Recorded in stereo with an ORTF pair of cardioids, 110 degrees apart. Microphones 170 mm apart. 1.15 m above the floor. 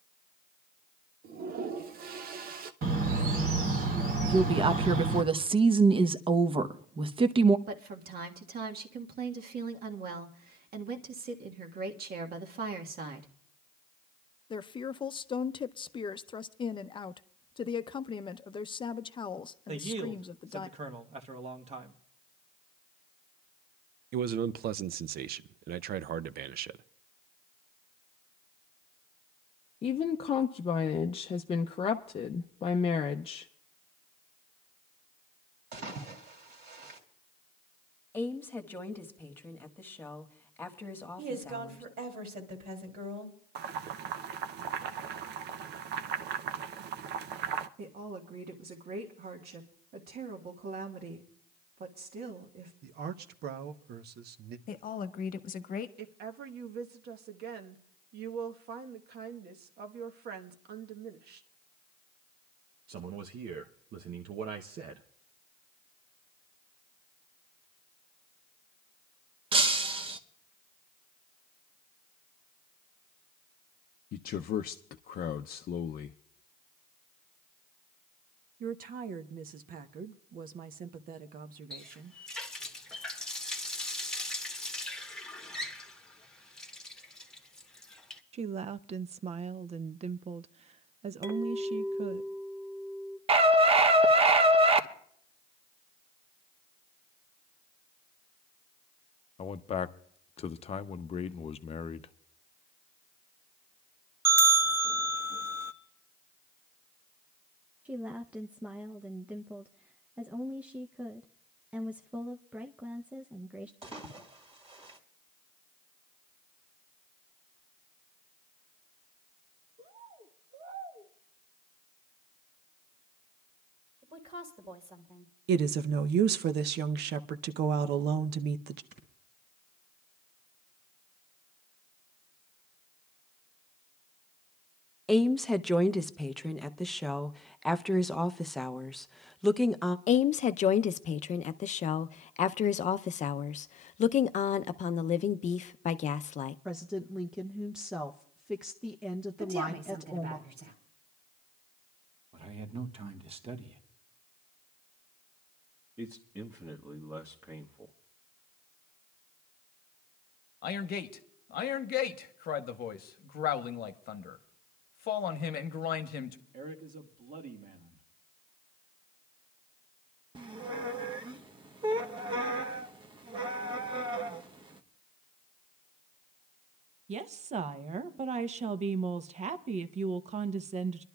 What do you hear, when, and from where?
1.2 s a toilet flushing: 55° right, 0.7 m
2.8 s a bird: 60° right, 2.5 m
4.2 s a woman speaking: 30° right, 0.9 m
7.7 s a woman speaking: 60° right, 1.6 m
14.5 s a woman speaking: 25° left, 0.6 m
19.7 s a man speaking: 35° right, 1.2 m
24.1 s a man speaking: 60° right, 0.5 m
29.8 s a woman speaking: 35° left, 0.5 m
35.7 s a splash: 60° right, 2.5 m
38.1 s a woman speaking: 10° left, 1.5 m
41.2 s a woman speaking: 60° right, 2.5 m
43.5 s boiling: 70° right, 0.6 m
47.8 s a woman speaking: 60° right, 1.6 m
52.8 s a man speaking: 70° right, 0.9 m
54.7 s a woman speaking: 50° left, 1.0 m
56.0 s a woman speaking: 65° right, 1.3 m
62.9 s a man speaking: 65° right, 0.8 m
69.5 s breaking glass: 30° right, 1.0 m
74.1 s a man speaking: 50° left, 0.5 m
78.6 s a woman speaking: 55° right, 0.9 m
81.7 s a running tap: 5° left, 1.3 m
88.3 s a woman speaking: 40° right, 0.5 m
91.2 s a clink: 20° right, 0.7 m
93.3 s a scream: 35° right, 1.1 m
99.4 s a man speaking: 35° left, 0.7 m
104.2 s a bell: 15° right, 1.1 m
107.8 s a woman speaking: 10° right, 0.6 m
113.8 s a splash: 35° right, 2 m
119.8 s a bird: 40° right, 1.6 m
124.0 s a woman speaking: 40° right, 2 m
125.5 s a woman speaking: 70° right, 0.7 m
128.9 s snoring: 70° right, 3 m
135.1 s a woman speaking: straight ahead, 0.6 m
140.1 s a woman speaking: 40° left, 0.6 m
146.7 s a woman speaking: 5° right, 0.5 m
149.4 s a woman speaking: 65° right, 2.5 m
152.3 s a man speaking: 35° right, 1.3 m
156.0 s a man speaking: 10° right, 1.1 m
160.6 s a man speaking: 60° left, 1.0 m
166.5 s a man speaking: 50° right, 1.8 m
170.3 s a squeak: 30° right, 1.0 m
177.1 s a woman speaking: 40° right, 0.8 m